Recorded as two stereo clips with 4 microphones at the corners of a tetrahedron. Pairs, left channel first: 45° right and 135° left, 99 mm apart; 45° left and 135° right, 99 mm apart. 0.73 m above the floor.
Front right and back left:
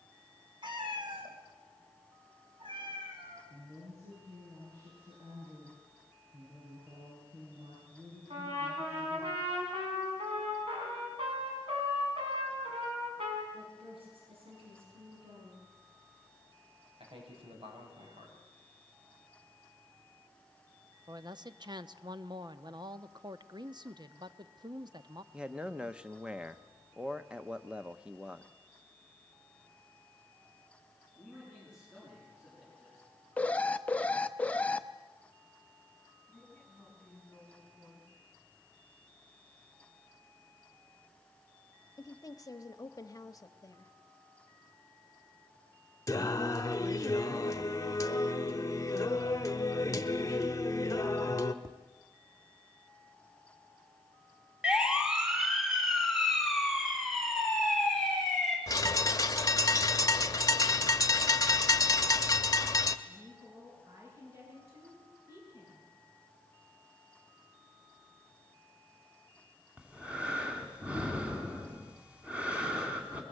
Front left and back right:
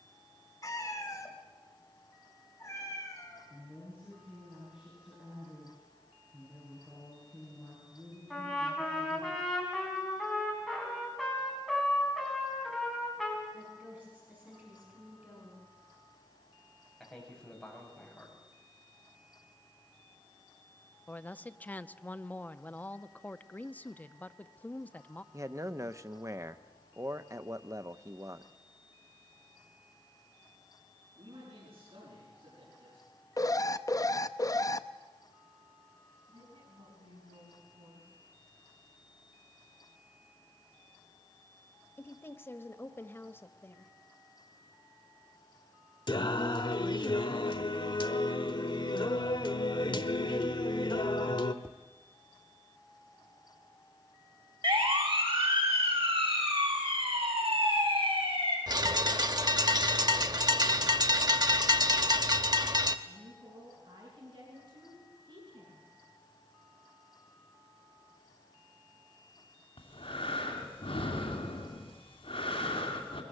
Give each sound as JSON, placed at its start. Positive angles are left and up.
{"t": 0.6, "sound": "a cat meowing", "azimuth_deg": 100, "distance_m": 2.0}
{"t": 3.5, "sound": "a woman speaking", "azimuth_deg": 150, "distance_m": 7.5}
{"t": 8.3, "sound": "a trumpet", "azimuth_deg": 135, "distance_m": 5.5}
{"t": 13.5, "sound": "a woman speaking", "azimuth_deg": 155, "distance_m": 6.5}
{"t": 17.0, "sound": "a man speaking", "azimuth_deg": 130, "distance_m": 5.5}
{"t": 21.1, "sound": "a man speaking", "azimuth_deg": 115, "distance_m": 0.7}
{"t": 25.3, "sound": "a man speaking", "azimuth_deg": -155, "distance_m": 0.7}
{"t": 31.1, "sound": "a man speaking", "azimuth_deg": -150, "distance_m": 8.5}
{"t": 33.4, "sound": "an alarm", "azimuth_deg": 20, "distance_m": 0.6}
{"t": 36.3, "sound": "a woman speaking", "azimuth_deg": -125, "distance_m": 7.0}
{"t": 42.0, "sound": "a woman speaking", "azimuth_deg": -15, "distance_m": 1.1}
{"t": 46.1, "sound": "singing", "azimuth_deg": 10, "distance_m": 1.0}
{"t": 51.6, "sound": "tapping", "azimuth_deg": 170, "distance_m": 0.7}
{"t": 54.6, "sound": "a siren", "azimuth_deg": -145, "distance_m": 2.5}
{"t": 58.7, "sound": "a bird", "azimuth_deg": -95, "distance_m": 0.8}
{"t": 63.1, "sound": "a woman speaking", "azimuth_deg": -165, "distance_m": 9.0}
{"t": 69.8, "sound": "breathing", "azimuth_deg": 60, "distance_m": 2.5}